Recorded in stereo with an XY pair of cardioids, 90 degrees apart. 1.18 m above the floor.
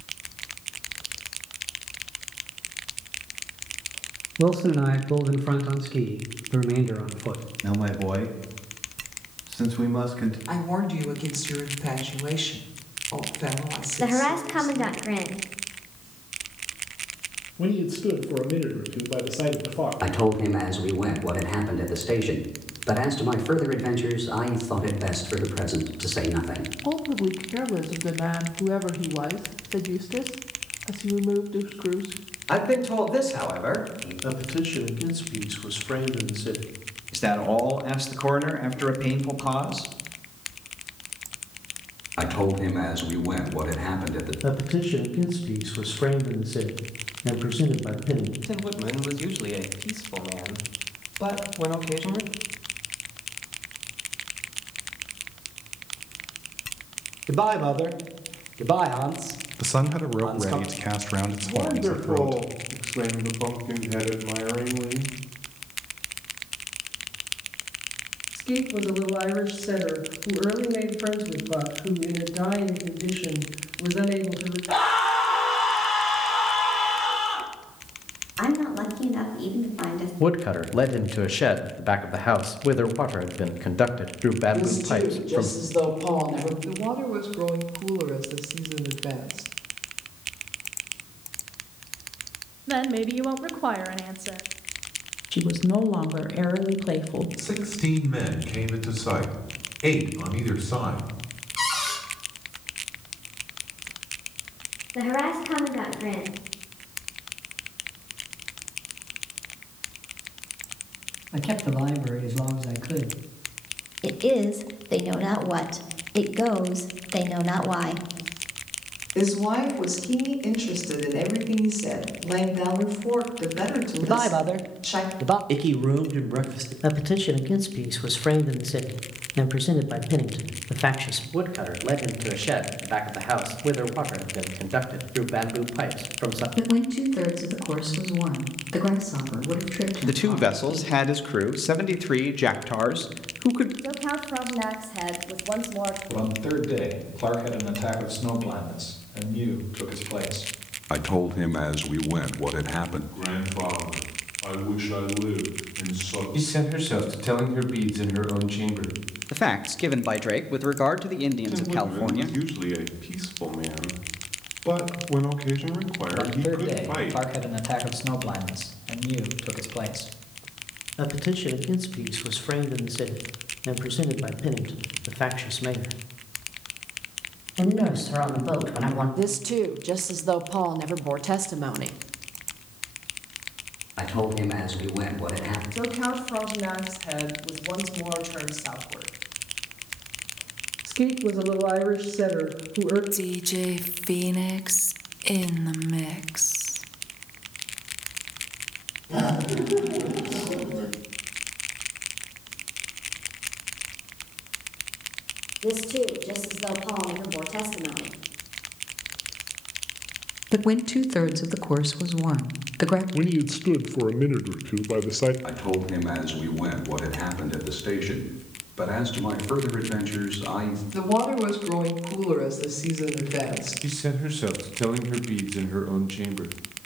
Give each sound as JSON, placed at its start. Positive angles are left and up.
{"t": 4.4, "sound": "a man speaking", "azimuth_deg": -40, "distance_m": 0.7}
{"t": 7.6, "sound": "a man speaking", "azimuth_deg": -25, "distance_m": 1.7}
{"t": 10.5, "sound": "a woman speaking", "azimuth_deg": 15, "distance_m": 3.5}
{"t": 14.0, "sound": "a woman speaking", "azimuth_deg": 15, "distance_m": 1.2}
{"t": 17.6, "sound": "a man speaking", "azimuth_deg": 50, "distance_m": 1.1}
{"t": 20.0, "sound": "a man speaking", "azimuth_deg": 20, "distance_m": 3.5}
{"t": 26.8, "sound": "a woman speaking", "azimuth_deg": 35, "distance_m": 0.7}
{"t": 32.5, "sound": "a man speaking", "azimuth_deg": 35, "distance_m": 2.5}
{"t": 34.2, "sound": "a man speaking", "azimuth_deg": 50, "distance_m": 1.8}
{"t": 37.1, "sound": "a man speaking", "azimuth_deg": 10, "distance_m": 1.3}
{"t": 42.2, "sound": "a man speaking", "azimuth_deg": 30, "distance_m": 2.5}
{"t": 44.4, "sound": "a man speaking", "azimuth_deg": 40, "distance_m": 1.2}
{"t": 48.5, "sound": "a man speaking", "azimuth_deg": 35, "distance_m": 1.5}
{"t": 57.3, "sound": "a man speaking", "azimuth_deg": -60, "distance_m": 1.1}
{"t": 59.6, "sound": "a man speaking", "azimuth_deg": -20, "distance_m": 0.6}
{"t": 61.4, "sound": "a man speaking", "azimuth_deg": 10, "distance_m": 1.5}
{"t": 68.3, "sound": "a woman speaking", "azimuth_deg": 20, "distance_m": 2.0}
{"t": 74.7, "sound": "a scream", "azimuth_deg": 60, "distance_m": 3.0}
{"t": 78.4, "sound": "a woman speaking", "azimuth_deg": 55, "distance_m": 2.5}
{"t": 80.2, "sound": "a man speaking", "azimuth_deg": 55, "distance_m": 0.8}
{"t": 84.5, "sound": "a woman speaking", "azimuth_deg": 35, "distance_m": 4.0}
{"t": 86.6, "sound": "a woman speaking", "azimuth_deg": -65, "distance_m": 0.8}
{"t": 92.7, "sound": "a woman speaking", "azimuth_deg": -45, "distance_m": 0.8}
{"t": 95.3, "sound": "a woman speaking", "azimuth_deg": 50, "distance_m": 1.0}
{"t": 97.4, "sound": "a man speaking", "azimuth_deg": 20, "distance_m": 4.0}
{"t": 101.6, "sound": "a cupboard door", "azimuth_deg": 50, "distance_m": 3.0}
{"t": 105.0, "sound": "a woman speaking", "azimuth_deg": 60, "distance_m": 1.7}
{"t": 111.3, "sound": "a man speaking", "azimuth_deg": -5, "distance_m": 2.5}
{"t": 114.0, "sound": "a woman speaking", "azimuth_deg": 15, "distance_m": 1.1}
{"t": 119.2, "sound": "a woman speaking", "azimuth_deg": 50, "distance_m": 3.5}
{"t": 124.0, "sound": "a man speaking", "azimuth_deg": -50, "distance_m": 0.7}
{"t": 125.5, "sound": "a man speaking", "azimuth_deg": -65, "distance_m": 1.0}
{"t": 126.8, "sound": "a man speaking", "azimuth_deg": 30, "distance_m": 1.0}
{"t": 131.3, "sound": "a man speaking", "azimuth_deg": -55, "distance_m": 1.1}
{"t": 136.6, "sound": "a woman speaking", "azimuth_deg": 40, "distance_m": 1.8}
{"t": 140.1, "sound": "a man speaking", "azimuth_deg": 60, "distance_m": 0.6}
{"t": 143.8, "sound": "a woman speaking", "azimuth_deg": -30, "distance_m": 1.0}
{"t": 146.1, "sound": "a man speaking", "azimuth_deg": 50, "distance_m": 3.5}
{"t": 150.9, "sound": "a man speaking", "azimuth_deg": 15, "distance_m": 0.7}
{"t": 153.1, "sound": "a man speaking", "azimuth_deg": 40, "distance_m": 5.0}
{"t": 156.3, "sound": "a man speaking", "azimuth_deg": 10, "distance_m": 3.0}
{"t": 159.3, "sound": "a man speaking", "azimuth_deg": 30, "distance_m": 0.6}
{"t": 161.5, "sound": "a man speaking", "azimuth_deg": 15, "distance_m": 1.9}
{"t": 166.1, "sound": "a man speaking", "azimuth_deg": 35, "distance_m": 1.3}
{"t": 171.0, "sound": "a man speaking", "azimuth_deg": 60, "distance_m": 1.1}
{"t": 177.6, "sound": "a woman speaking", "azimuth_deg": 50, "distance_m": 5.0}
{"t": 179.2, "sound": "a woman speaking", "azimuth_deg": -65, "distance_m": 0.6}
{"t": 184.0, "sound": "a man speaking", "azimuth_deg": 70, "distance_m": 2.0}
{"t": 185.7, "sound": "a woman speaking", "azimuth_deg": 25, "distance_m": 1.9}
{"t": 190.9, "sound": "a woman speaking", "azimuth_deg": -60, "distance_m": 0.8}
{"t": 193.1, "sound": "a woman speaking", "azimuth_deg": 5, "distance_m": 0.6}
{"t": 199.1, "sound": "laughter", "azimuth_deg": 60, "distance_m": 5.0}
{"t": 205.6, "sound": "a woman speaking", "azimuth_deg": 40, "distance_m": 4.5}
{"t": 210.5, "sound": "a woman speaking", "azimuth_deg": 20, "distance_m": 0.7}
{"t": 213.1, "sound": "a man speaking", "azimuth_deg": 15, "distance_m": 0.6}
{"t": 215.4, "sound": "a man speaking", "azimuth_deg": 35, "distance_m": 2.0}
{"t": 220.9, "sound": "a woman speaking", "azimuth_deg": 55, "distance_m": 3.0}
{"t": 223.8, "sound": "a man speaking", "azimuth_deg": -35, "distance_m": 0.7}